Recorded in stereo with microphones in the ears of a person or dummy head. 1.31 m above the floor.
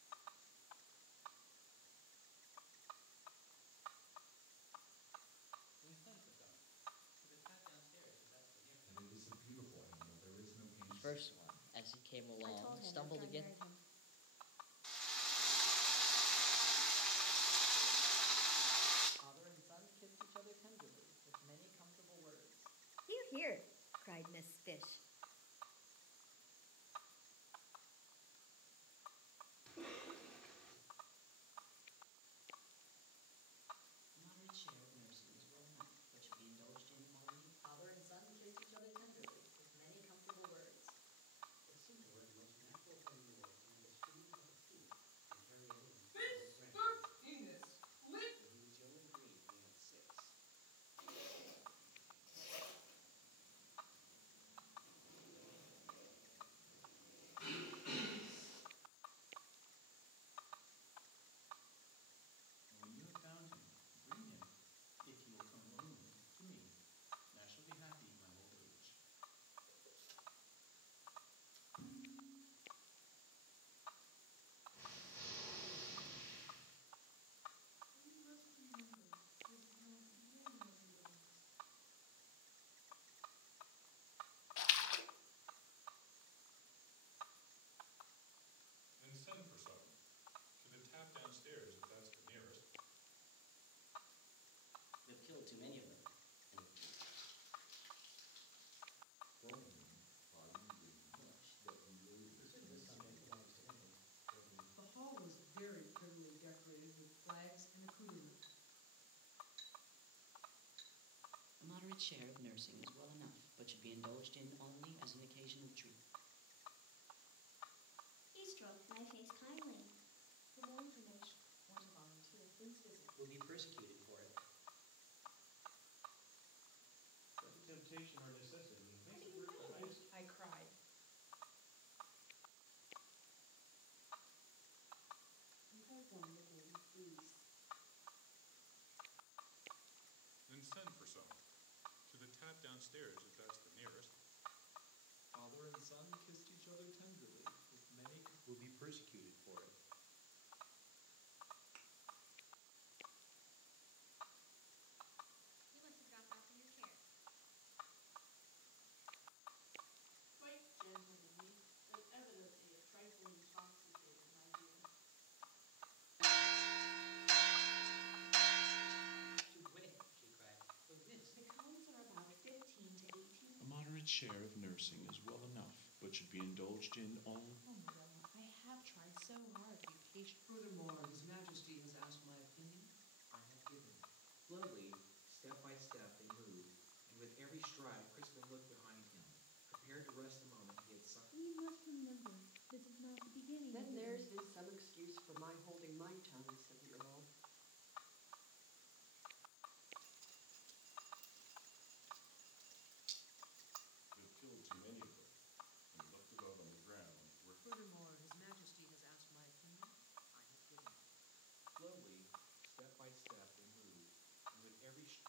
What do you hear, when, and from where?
5.8 s a man speaking: 20° left (ahead or behind), 1.2 m; by 8.8 s 80° left, 2 m
8.8 s a man speaking: 20° left (ahead or behind), 4 m
10.9 s a man speaking: 45° left (ahead or behind), 0.6 m
12.4 s a woman speaking: 75° left (ahead or behind), 0.8 m
14.8 s a drill: 5° left (ahead or behind), 1.3 m
19.2 s a man speaking: 10° right (ahead or behind), 1.5 m
23.1 s a woman speaking: 10° left (ahead or behind), 0.6 m
29.7 s a cough: 5° left (ahead or behind), 2 m
34.1 s a man speaking: 35° right (ahead or behind), 4 m
37.6 s a man speaking: 65° left (ahead or behind), 3 m
41.7 s a man speaking: 55° right (ahead or behind), 3.5 m
46.1 s a shout: 75° left (ahead or behind), 4.5 m
48.4 s a man speaking: 50° right (ahead or behind), 2.5 m
51.0 s a zipper: 80° left, 2.5 m
57.4 s throat clearing: 55° left (ahead or behind), 4.5 m
62.7 s a man speaking: 25° left (ahead or behind), 1.8 m
69.7 s keys jangling: 55° right (ahead or behind), 2.5 m
71.8 s dishes clattering: 65° left (ahead or behind), 4.5 m
74.7 s an explosion: 10° left (ahead or behind), 2 m
77.9 s a woman speaking: 75° left (ahead or behind), 6 m
84.6 s a splash: 70° left (ahead or behind), 0.8 m
89.0 s a man speaking: 55° right (ahead or behind), 4 m
95.1 s a man speaking: 55° left (ahead or behind), 2.0 m
96.8 s crumpling: 50° left (ahead or behind), 4 m
99.4 s a man speaking: 35° left (ahead or behind), 4 m
102.4 s a man speaking: 15° left (ahead or behind), 5.5 m
104.8 s a woman speaking: 75° left (ahead or behind), 2 m
108.4 s a clink: 80° right, 3 m
111.6 s a man speaking: 50° right (ahead or behind), 1.1 m
118.3 s a woman speaking: 70° left (ahead or behind), 2 m
120.6 s a woman speaking: 25° left (ahead or behind), 1.9 m
123.2 s a man speaking: 55° right (ahead or behind), 2 m
127.4 s a man speaking: 35° left (ahead or behind), 1.8 m
129.1 s a woman speaking: 5° left (ahead or behind), 2 m
135.7 s a woman speaking: 75° left (ahead or behind), 3.5 m
140.5 s a man speaking: 60° right (ahead or behind), 1.0 m
145.3 s a man speaking: 65° left (ahead or behind), 1.4 m
148.5 s a man speaking: 50° right (ahead or behind), 1.0 m
151.8 s a thud: 35° right (ahead or behind), 0.9 m
155.7 s a woman speaking: 60° right (ahead or behind), 1.5 m
160.4 s a woman speaking: 75° left (ahead or behind), 4 m
166.2 s a bell: 65° right (ahead or behind), 0.6 m
169.5 s a man speaking: 5° left (ahead or behind), 4 m
171.3 s a woman speaking: 60° right (ahead or behind), 3.5 m
173.6 s a man speaking: 40° left (ahead or behind), 0.8 m
177.7 s a woman speaking: 55° right (ahead or behind), 1.2 m
180.5 s a woman speaking: 75° left (ahead or behind), 3 m
184.5 s a man speaking: 10° right (ahead or behind), 4.5 m
191.3 s a woman speaking: 45° left (ahead or behind), 0.6 m
193.7 s a woman speaking: 5° right (ahead or behind), 1.7 m
200.0 s dripping: 50° right (ahead or behind), 2.5 m
204.2 s a man speaking: 75° left (ahead or behind), 1.9 m
207.6 s a woman speaking: 60° left (ahead or behind), 0.9 m
211.8 s a man speaking: 30° right (ahead or behind), 1.3 m